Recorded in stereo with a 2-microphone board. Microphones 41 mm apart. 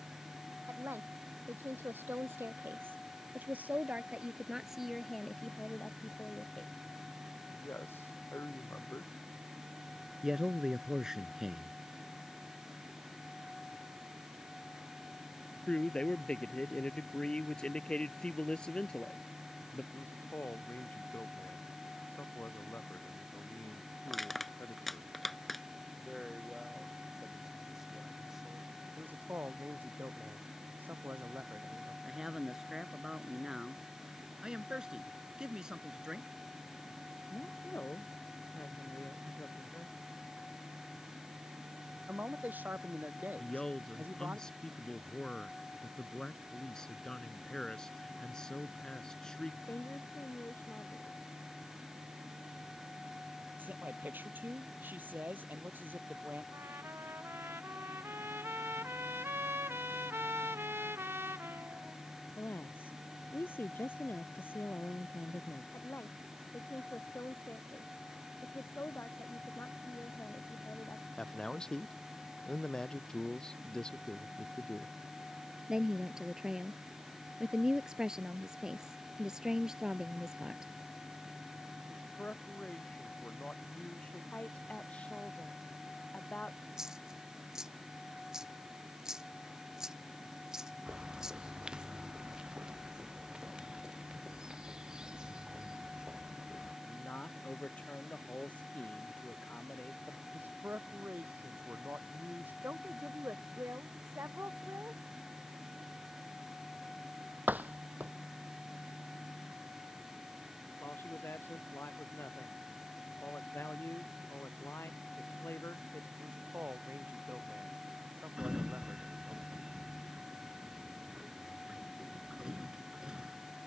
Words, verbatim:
At length, they came to a stone staircase, which was so dark that you could not see your hand if you held it up before your face. Yes, I remember. Yet only a portion came. True, they were bigoted in a degree which indicated feebleness of intellect. But he was a tall, rangy-built man, supple as a leopard, and with a lean, cruel, predatory. Very well, said the teacher, scaling his sword. He was a tall, rangy-built man, supple as a leopard, and with a... I haven't a scrap about me now. I am thirsty. Give me something to drink. Not ill, cried Henriette, interrupting her. A moment they sharpened in their gaze. He yelled an unspeakable horror that the black police had done in Paris, and so past shriek. Dangerously near smugglers. Sent my picture to, she says, and looks as if the grand... Alas, we see just enough to seal our own candid note. At length, they came to a stone staircase, which was so dark that you could not see your hand if you held it up. Half an hour's heat, and the magic jewels disappear with the dew. Then he went to the trail, with a new expression on his face and a strange throbbing in his heart. His preparations were not near so tight at shoulder, about... not overturn the whole scheme to accommodate the... His preparations were not near... Don't they give you a thrill? Several thrills? While she was absent, life was nothing. All its values, all its light, its flavor, its... He was a tall, rangy-built man, supple as a leopard, and with a...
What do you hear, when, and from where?
0.7 s a woman speaking: 75° right (ahead or behind); by 6.7 s 40° left (ahead or behind)
7.5 s a man speaking: 70° left (ahead or behind)
10.2 s a man speaking: 15° right (ahead or behind)
15.7 s a man speaking: 25° left (ahead or behind)
19.9 s a man speaking: 55° left (ahead or behind)
24.1 s crushing: 5° left (ahead or behind)
26.0 s a man speaking: 5° right (ahead or behind)
29.0 s a man speaking: 55° right (ahead or behind)
32.0 s a man speaking: 10° right (ahead or behind)
34.4 s a man speaking: 20° right (ahead or behind)
37.3 s a woman speaking: 50° left (ahead or behind)
42.1 s a man speaking: 50° right (ahead or behind)
43.4 s a man speaking: 15° left (ahead or behind)
49.7 s a woman speaking: 55° left (ahead or behind)
53.6 s a man speaking: 55° right (ahead or behind)
56.5 s a trumpet: 80° right
62.4 s a woman speaking: 60° left (ahead or behind)
65.7 s a woman speaking: 60° left (ahead or behind)
71.2 s a man speaking: 20° left (ahead or behind)
75.7 s a woman speaking: 15° right (ahead or behind)
81.9 s a man speaking: 30° left (ahead or behind)
84.3 s a woman speaking: 35° left (ahead or behind)
86.8 s a dropped coin: 15° right (ahead or behind)
90.9 s a bird: 20° right (ahead or behind)
96.8 s a man speaking: 35° left (ahead or behind)
100.3 s a man speaking: 50° right (ahead or behind)
102.6 s a woman speaking: 70° right (ahead or behind)
107.5 s a door slam: 50° right (ahead or behind)
110.8 s a man speaking: 75° left (ahead or behind)
116.2 s a man speaking: 50° right (ahead or behind)
118.4 s a sliding door: 20° right (ahead or behind)